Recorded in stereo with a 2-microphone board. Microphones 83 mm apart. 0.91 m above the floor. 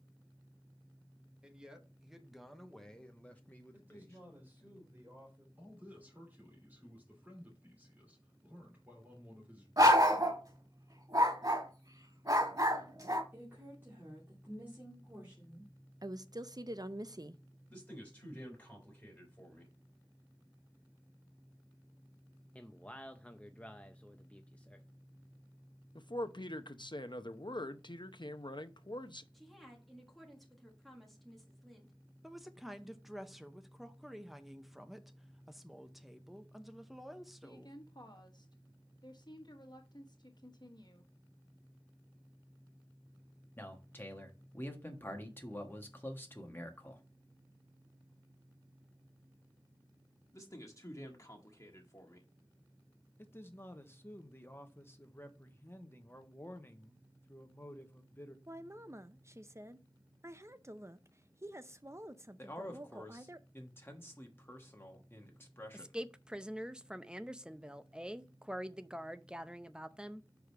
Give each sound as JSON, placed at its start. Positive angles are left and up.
{"t": 1.4, "sound": "a man speaking", "side_deg": -10, "distance_m": 1.4}
{"t": 3.7, "sound": "a man speaking", "side_deg": -25, "distance_m": 4.0}
{"t": 5.6, "sound": "a man speaking", "side_deg": -20, "distance_m": 3.0}
{"t": 9.8, "sound": "a dog barking", "side_deg": -50, "distance_m": 1.3}
{"t": 13.3, "sound": "a woman speaking", "side_deg": -25, "distance_m": 2.0}
{"t": 16.0, "sound": "a woman speaking", "side_deg": -50, "distance_m": 0.5}
{"t": 17.7, "sound": "a man speaking", "side_deg": 20, "distance_m": 3.5}
{"t": 22.6, "sound": "a man speaking", "side_deg": 15, "distance_m": 0.6}
{"t": 25.9, "sound": "a man speaking", "side_deg": 65, "distance_m": 0.6}
{"t": 29.3, "sound": "a woman speaking", "side_deg": 0, "distance_m": 1.8}
{"t": 32.2, "sound": "a woman speaking", "side_deg": -5, "distance_m": 0.8}
{"t": 37.4, "sound": "a woman speaking", "side_deg": 55, "distance_m": 1.3}
{"t": 43.6, "sound": "a man speaking", "side_deg": 25, "distance_m": 1.3}
{"t": 50.3, "sound": "a man speaking", "side_deg": 40, "distance_m": 1.6}
{"t": 53.2, "sound": "a man speaking", "side_deg": 25, "distance_m": 0.9}
{"t": 58.5, "sound": "a woman speaking", "side_deg": -35, "distance_m": 0.5}
{"t": 62.4, "sound": "a man speaking", "side_deg": 25, "distance_m": 1.4}
{"t": 65.7, "sound": "a woman speaking", "side_deg": -10, "distance_m": 0.5}